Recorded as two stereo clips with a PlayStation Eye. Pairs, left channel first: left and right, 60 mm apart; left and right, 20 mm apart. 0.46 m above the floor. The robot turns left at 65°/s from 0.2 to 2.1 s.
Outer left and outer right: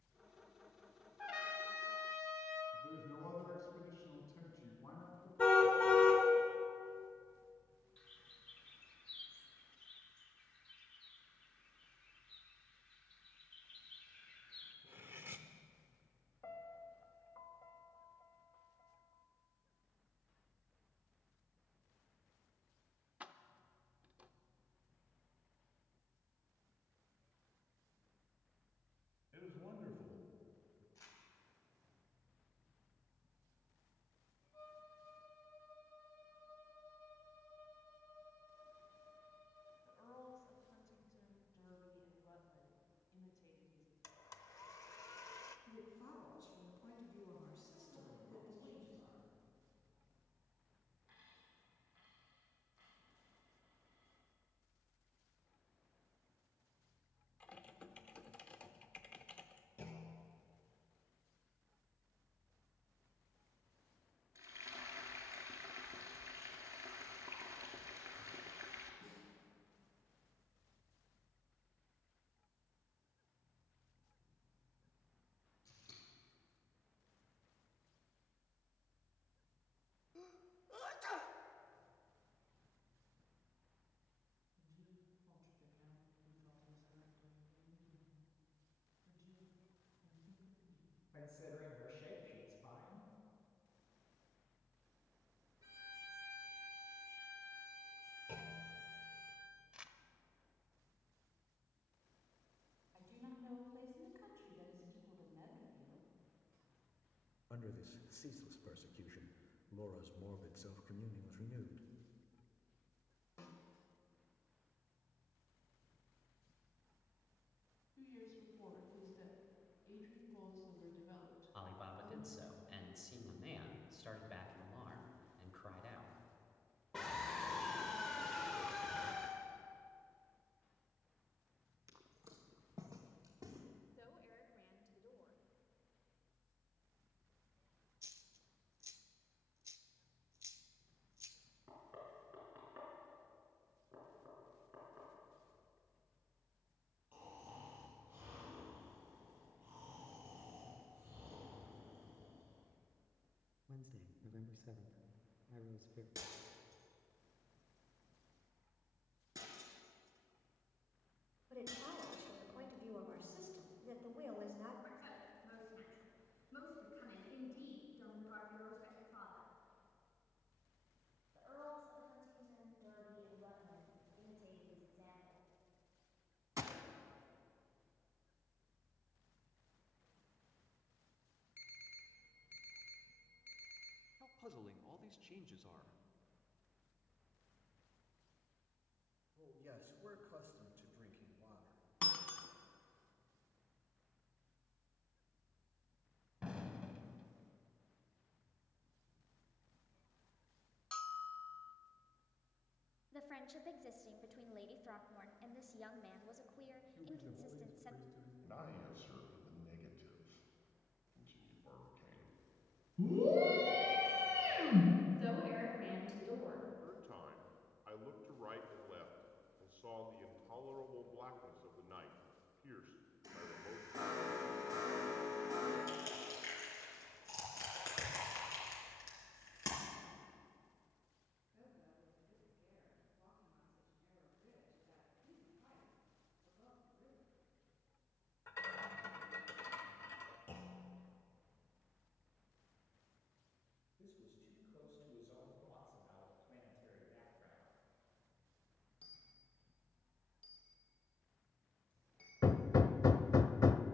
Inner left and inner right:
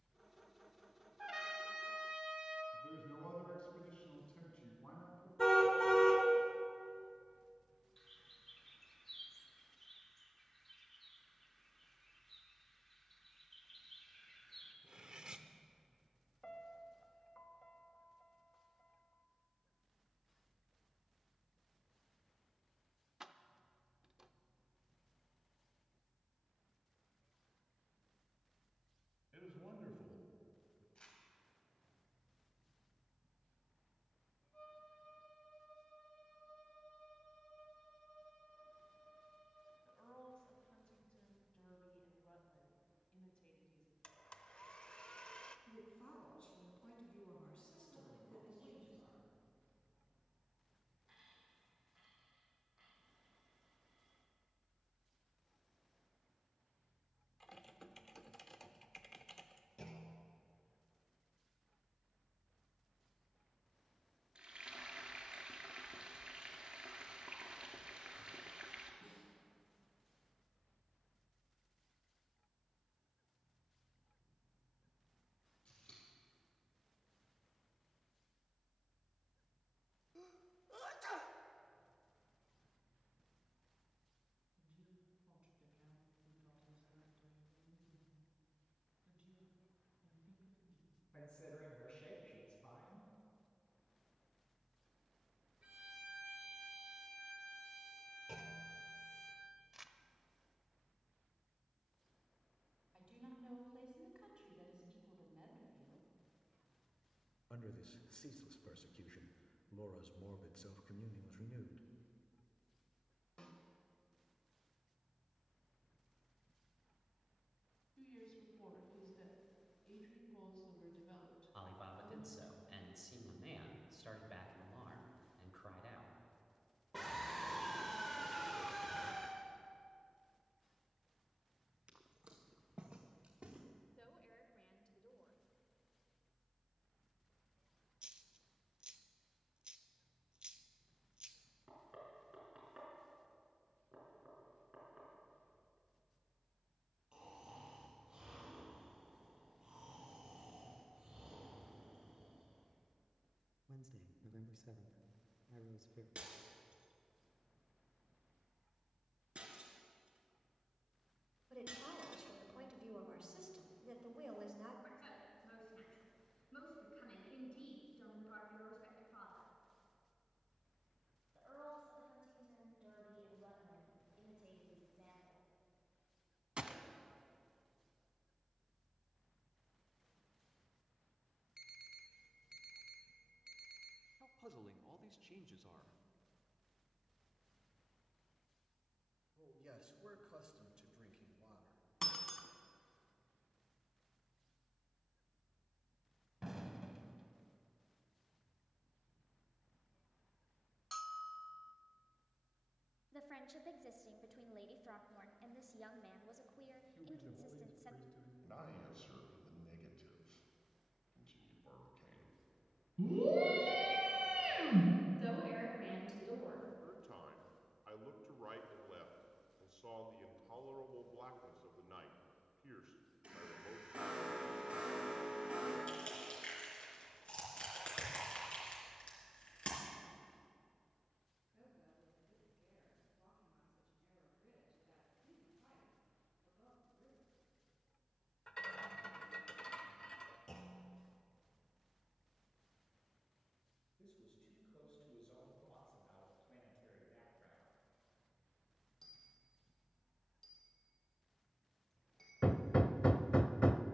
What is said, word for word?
There's no other expedition will tempt you. Why not the... It was wonderful. The Earls of Huntingdon, Derby, and Rutland imitated these. It follows from the point of view of our system that we Considering her shape, she's fine. I do not know a place in the country that is equal to Netherfield. Under this ceaseless persecution, Laura's morbid self-communing was renewed. Two years before his death, Adrian Paul's liver developed. Alibaba did so, and seeing a man, started back in alarm and cried out. So Eric ran to the door. Wednesday, November seventh. I rose very... But it follows from the point of view of our system that the will is not... So, most natural, most becoming, indeed, Joan of Arc, your respected father. The Earls of Huntingdon, Derby, and Rutland imitated his example. How puzzling all these changes are. Oh, yes, we're accustomed to drinking water. The friendship existing between Lady Throckmorton and this young man was a queer, inconsistent sep- And I answer for the negative, continued Barbicane. So Eric ran to the door. Third time, I looked to right and left and saw the intolerable blackness of the night, pierced by remote... Bevbel was a bit scared, walking on such a narrow bridge that, even at height, above the river. This was too close to his own thoughts about a planetary background.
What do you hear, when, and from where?
1.2 s a trumpet: 10° right, 2.5 m; by 2.6 s 70° right, 2.5 m
2.7 s a man speaking: 70° left (ahead or behind), 3 m
5.4 s a car horn: 25° left (ahead or behind), 2.5 m
8.0 s a bird: 15° left (ahead or behind), 1.3 m
14.8 s cutlery clinking: 45° right (ahead or behind), 0.7 m
16.4 s a piano: 65° left (ahead or behind), 0.6 m
23.2 s keys jangling: 25° right (ahead or behind), 0.6 m
29.3 s a man speaking: 40° right (ahead or behind), 3 m
30.9 s crumpling: 65° left (ahead or behind), 3 m
34.5 s a violin: 60° left (ahead or behind), 4 m
39.9 s a woman speaking: 70° left (ahead or behind), 3 m
44.0 s a blender: 65° left (ahead or behind), 0.7 m
45.7 s a woman speaking: 75° left (ahead or behind), 4.5 m
47.7 s a man speaking: 60° right (ahead or behind), 5.5 m
51.1 s a dropped coin: 20° right (ahead or behind), 7 m
57.4 s typing on a keyboard: 20° left (ahead or behind), 0.7 m
59.8 s a clunk: 35° left (ahead or behind), 1.6 m
64.3 s frying: 60° right (ahead or behind), 1.9 m
69.0 s a snare drum: 75° right (ahead or behind), 6 m
75.7 s scissors: 70° left (ahead or behind), 5 m
80.2 s a sneeze: 10° left (ahead or behind), 0.8 m
84.6 s a woman speaking: 70° right (ahead or behind), 4 m
91.1 s a man speaking: 80° left, 4 m
95.6 s a violin: 75° right (ahead or behind), 7 m
98.3 s a clunk: 30° right (ahead or behind), 1.1 m
99.7 s crumpling: 15° right (ahead or behind), 0.6 m
102.9 s a woman speaking: 55° right (ahead or behind), 2.5 m
107.5 s a man speaking: 45° left (ahead or behind), 1.1 m
113.4 s a snare drum: 50° left (ahead or behind), 1.6 m
118.0 s a woman speaking: 55° left (ahead or behind), 3.5 m
121.5 s a man speaking: 5° right (ahead or behind), 2 m
126.9 s a scream: 5° left (ahead or behind), 1.2 m
131.9 s footsteps: 70° right (ahead or behind), 1.2 m; by 133.7 s 80° right, 3 m
134.0 s a woman speaking: 50° left (ahead or behind), 1.4 m
138.0 s a dropped coin: 55° right (ahead or behind), 0.7 m
141.7 s knocking: 45° right (ahead or behind), 4.5 m
147.1 s snoring: 35° right (ahead or behind), 6.5 m
153.7 s a man speaking: 30° right (ahead or behind), 1.0 m
156.2 s breaking glass: 75° right (ahead or behind), 2.5 m
161.5 s a woman speaking: 40° right (ahead or behind), 2 m
164.8 s a woman speaking: 50° left (ahead or behind), 5 m
171.3 s a woman speaking: 60° right (ahead or behind), 2.5 m
176.6 s a gunshot: 65° right (ahead or behind), 1.0 m
181.6 s an alarm: 40° right (ahead or behind), 1.6 m
184.2 s a man speaking: 10° right (ahead or behind), 0.8 m
189.4 s a man speaking: 40° right (ahead or behind), 1.5 m
192.0 s breaking glass: 20° left (ahead or behind), 1.0 m
196.4 s an explosion: 20° right (ahead or behind), 0.9 m
200.9 s a bell: 15° left (ahead or behind), 0.5 m
203.1 s a woman speaking: centre (ahead or behind), 0.9 m
206.9 s a man speaking: 70° left (ahead or behind), 1.8 m
208.4 s a man speaking: 35° left (ahead or behind), 2 m
213.0 s a scream: 60° right (ahead or behind), 3.5 m
215.2 s a woman speaking: 10° right (ahead or behind), 6 m
216.8 s a man speaking: 30° right (ahead or behind), 1.2 m
223.2 s a chime: 80° right, 5 m
225.9 s crushing: 75° left (ahead or behind), 3.5 m
231.5 s a woman speaking: 35° right (ahead or behind), 7 m
238.5 s a rattle: 50° left (ahead or behind), 0.9 m
240.5 s a clunk: 35° left (ahead or behind), 2 m
244.0 s a man speaking: 45° left (ahead or behind), 6 m
249.0 s a dropped coin: 25° left (ahead or behind), 2.5 m
252.4 s hammering: 75° left (ahead or behind), 0.5 m